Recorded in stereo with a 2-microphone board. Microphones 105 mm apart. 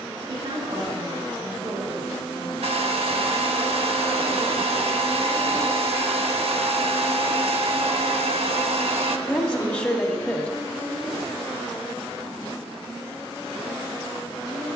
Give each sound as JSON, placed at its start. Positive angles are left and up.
{"t": 0.3, "sound": "a woman speaking", "side_deg": -65, "distance_m": 3.0}
{"t": 2.6, "sound": "a hair dryer", "side_deg": -70, "distance_m": 0.8}
{"t": 9.3, "sound": "a woman speaking", "side_deg": 15, "distance_m": 1.1}